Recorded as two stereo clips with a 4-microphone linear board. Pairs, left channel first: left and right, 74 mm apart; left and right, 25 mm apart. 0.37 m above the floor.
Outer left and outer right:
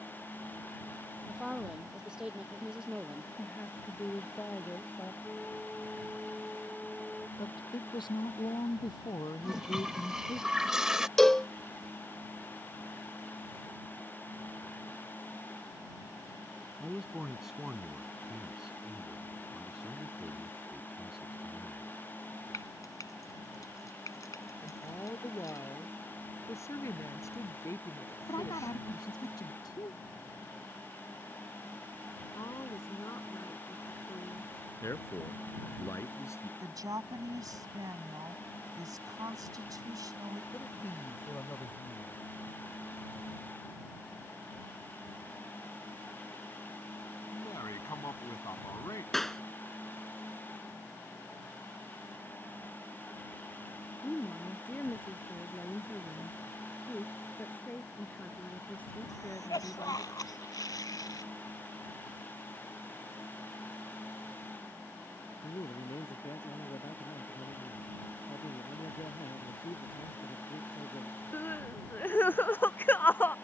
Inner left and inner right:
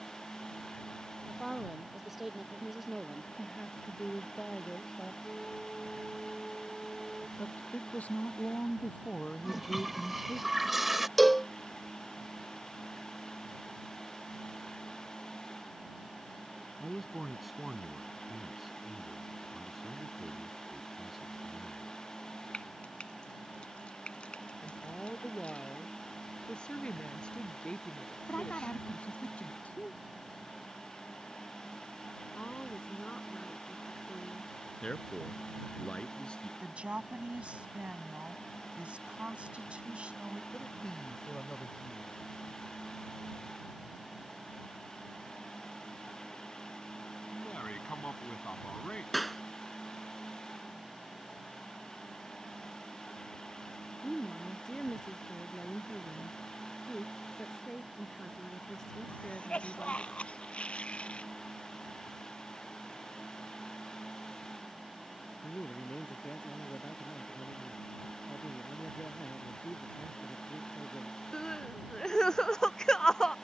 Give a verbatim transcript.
The following is the statement of Missus Nolan. I have to do with baggage, but... But it was not long before he grew impatient. I was born at Swanmore, Kent, England, on December thirtieth, eighteen sixty-nine. And all the while, the survey man stood gaping at the fish. But I got attitude for teaching, too. All was not right with the queen. Therefore, light was the... The Japanese spaniel is constitutionally... Let it be for another year. Mary, come up with a rate. Meanwhile, dear Missus Bird lay in her room, drooped, but safe and happy with her sweet fair baby by her. Oh, God.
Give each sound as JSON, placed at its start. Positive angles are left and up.
{"t": 1.3, "sound": "a woman speaking", "side_deg": -10}
{"t": 3.4, "sound": "a woman speaking", "side_deg": 25}
{"t": 5.2, "sound": "a flute", "side_deg": 5}
{"t": 7.4, "sound": "a woman speaking", "side_deg": 70}
{"t": 9.4, "sound": "a toilet flushing", "side_deg": -10}
{"t": 11.2, "sound": "a cowbell", "side_deg": 5}
{"t": 16.8, "sound": "a man speaking", "side_deg": -5}
{"t": 22.5, "sound": "frying", "side_deg": 50}
{"t": 24.6, "sound": "a woman speaking", "side_deg": 40}
{"t": 28.3, "sound": "a woman speaking", "side_deg": 65}
{"t": 32.3, "sound": "a woman speaking", "side_deg": 45}
{"t": 34.8, "sound": "a man speaking", "side_deg": 40}
{"t": 36.6, "sound": "a woman speaking", "side_deg": -55}
{"t": 40.5, "sound": "a man speaking", "side_deg": 30}
{"t": 47.3, "sound": "a man speaking", "side_deg": 55}
{"t": 49.1, "sound": "a clap", "side_deg": 5}
{"t": 54.0, "sound": "a woman speaking", "side_deg": 25}
{"t": 59.1, "sound": "a cough", "side_deg": 55}
{"t": 65.4, "sound": "a man speaking", "side_deg": 75}
{"t": 71.3, "sound": "crying", "side_deg": 25}